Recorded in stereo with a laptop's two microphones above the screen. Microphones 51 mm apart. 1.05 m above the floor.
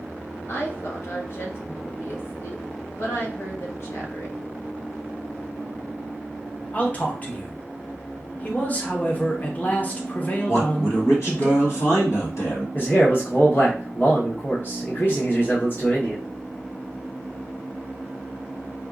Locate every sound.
0.5 s a woman speaking: 55° left (ahead or behind), 1.0 m
6.7 s a man speaking: 30° left (ahead or behind), 1.0 m
10.5 s a man speaking: 70° left (ahead or behind), 1.5 m
12.8 s a man speaking: 40° left (ahead or behind), 0.9 m